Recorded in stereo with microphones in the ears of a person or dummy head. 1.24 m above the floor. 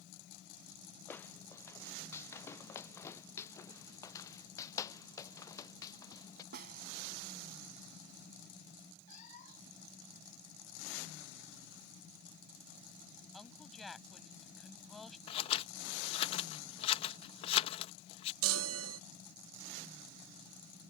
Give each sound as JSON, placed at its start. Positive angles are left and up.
{"t": 1.1, "sound": "footsteps", "side_deg": 10}
{"t": 6.5, "sound": "a snare drum", "side_deg": -50}
{"t": 9.1, "sound": "a cat meowing", "side_deg": 40}
{"t": 13.3, "sound": "a woman speaking", "side_deg": 0}
{"t": 15.3, "sound": "scissors", "side_deg": 30}
{"t": 18.4, "sound": "a chime", "side_deg": -75}